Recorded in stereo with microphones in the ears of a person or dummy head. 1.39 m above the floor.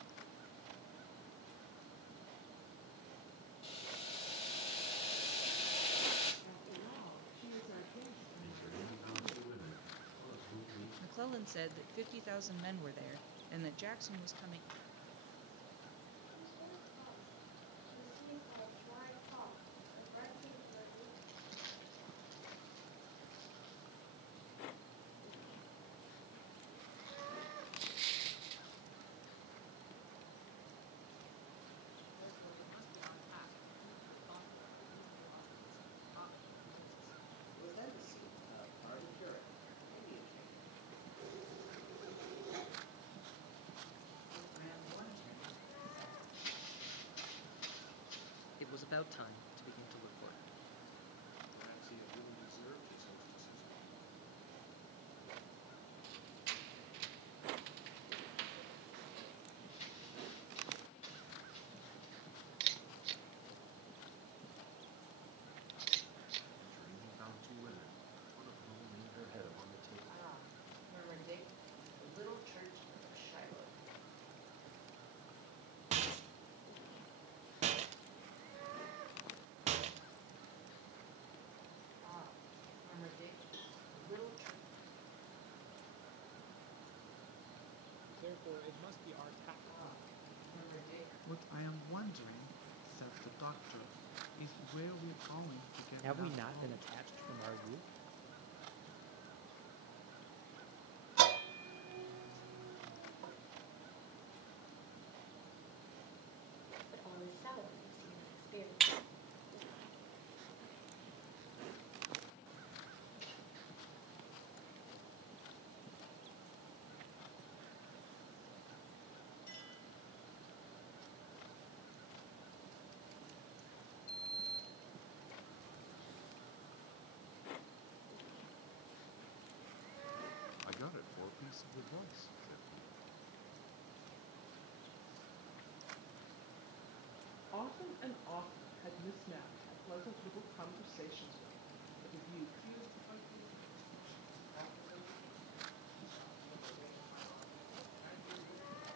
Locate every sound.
3.6 s boiling: 35° left (ahead or behind), 1.8 m
6.4 s a woman speaking: 50° left (ahead or behind), 2 m
8.4 s a man speaking: 65° left (ahead or behind), 4.5 m
11.0 s a woman speaking: 60° right (ahead or behind), 1.0 m
14.7 s crushing: 5° left (ahead or behind), 5.5 m
16.3 s a woman speaking: 75° left (ahead or behind), 6.5 m
21.1 s crumpling: 15° left (ahead or behind), 6 m
27.8 s an explosion: 30° right (ahead or behind), 0.5 m
32.2 s a man speaking: 85° left, 1.5 m
37.5 s a man speaking: 35° left (ahead or behind), 3.5 m
40.9 s keys jangling: 20° right (ahead or behind), 3.5 m
44.3 s a man speaking: 45° left (ahead or behind), 6 m
46.3 s crumpling: 65° left (ahead or behind), 6.5 m
48.6 s a man speaking: 60° left (ahead or behind), 0.5 m
51.5 s a man speaking: 65° left (ahead or behind), 2 m
56.0 s a squeak: 50° right (ahead or behind), 0.7 m
59.7 s crumpling: 35° left (ahead or behind), 7 m
62.6 s a camera shutter: 30° right (ahead or behind), 1.2 m
66.6 s a man speaking: 20° right (ahead or behind), 1.7 m
70.1 s a woman speaking: 20° right (ahead or behind), 6.5 m
75.9 s a rattle: 40° right (ahead or behind), 1.0 m
82.0 s a woman speaking: 20° right (ahead or behind), 4.5 m
83.5 s a cowbell: 10° left (ahead or behind), 2 m
88.2 s a man speaking: 55° right (ahead or behind), 0.8 m
89.6 s a woman speaking: 50° left (ahead or behind), 3.5 m
91.2 s a man speaking: 85° left, 0.9 m
96.0 s a man speaking: 70° right (ahead or behind), 0.6 m
101.2 s a bell: 80° right, 1.7 m
106.9 s a woman speaking: 15° left (ahead or behind), 4 m
108.8 s breaking glass: centre (ahead or behind), 3 m
113.2 s a dropped coin: 40° left (ahead or behind), 8 m
119.5 s a clink: 55° left (ahead or behind), 9 m
124.1 s a sliding door: 55° left (ahead or behind), 2 m
130.7 s a man speaking: 85° left, 0.5 m
137.5 s a woman speaking: 15° left (ahead or behind), 1.8 m
142.6 s a woman speaking: 55° left (ahead or behind), 3.5 m
144.5 s a man speaking: 50° left (ahead or behind), 5.5 m